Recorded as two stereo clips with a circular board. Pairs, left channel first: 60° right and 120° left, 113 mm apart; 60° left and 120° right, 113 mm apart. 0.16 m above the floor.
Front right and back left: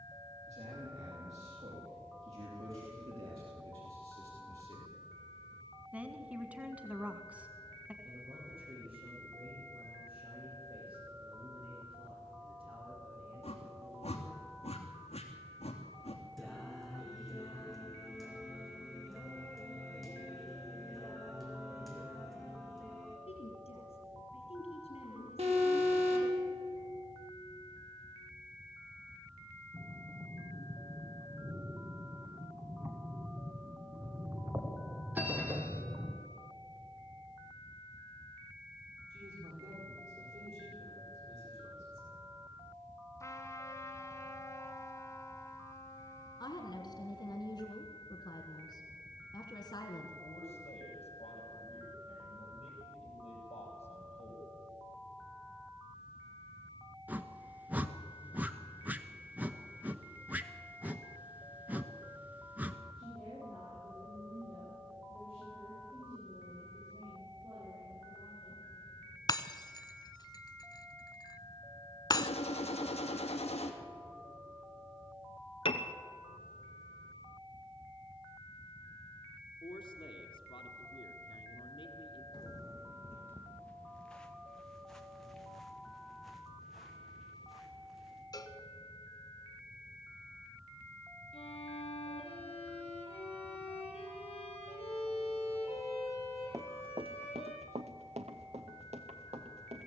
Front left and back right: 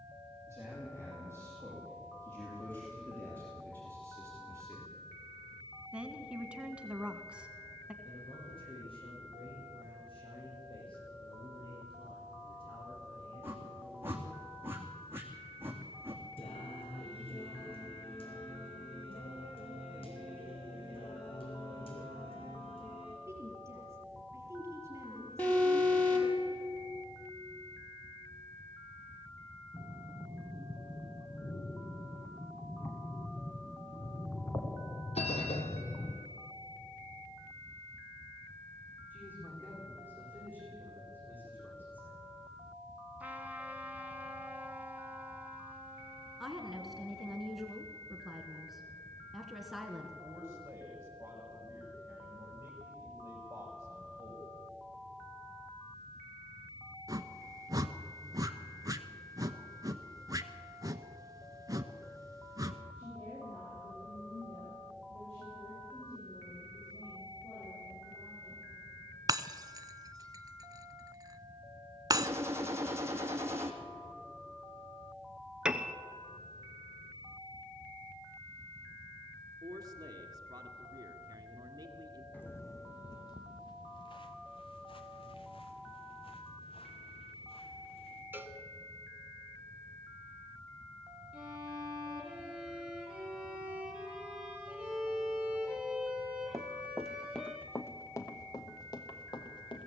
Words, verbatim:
Sam Adams spoke, drew closer to the desk at which his assistant was sitting. Then he returned to the rocks. And above the trees showed the great, round, shining face of an illuminated clock in the tower of an ancient public city. Speaking of death, I think each man in this She's my governess, a finishing governess, Missus What's-His-Name. I hadn't noticed anything unusual, replied Rose. After a silence, four slaves brought up the rear carrying an ornately inlaid box on a pole. She dared not open the window, though she heard continually his wings fluttering around it. Four slaves brought up the rear carrying an ornately in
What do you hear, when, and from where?
0.5 s a man speaking: 125° left, 7 m; by 4.9 s 145° left, 4 m
5.9 s a woman speaking: 175° left, 1.3 m
8.0 s a man speaking: 90° left, 9 m
13.4 s a whoosh: 50° right, 2.5 m
16.4 s singing: 30° left, 3.5 m
23.3 s a woman speaking: 55° right, 4 m
25.4 s an alarm: 135° left, 4 m
29.7 s breathing: 90° left, 1.6 m
35.1 s a bell: 45° left, 2.5 m
39.1 s a man speaking: 135° left, 9 m
43.2 s a trumpet: 60° right, 1.4 m
46.4 s a woman speaking: 30° right, 1.6 m
50.2 s a man speaking: 45° right, 5.5 m
57.1 s a whoosh: 170° right, 0.9 m
62.9 s a woman speaking: 90° left, 9.5 m
69.3 s breaking glass: 85° right, 0.6 m
72.1 s a gunshot: 55° right, 1.9 m
75.7 s a piano: 40° right, 0.9 m
79.6 s a man speaking: 80° right, 1.8 m
82.3 s footsteps: 15° right, 0.6 m; by 88.2 s 30° left, 4 m
88.3 s a cowbell: 60° right, 1.2 m
91.3 s a violin: 40° right, 4.5 m
96.5 s running footsteps: straight behind, 0.8 m; by 99.9 s 100° left, 2.5 m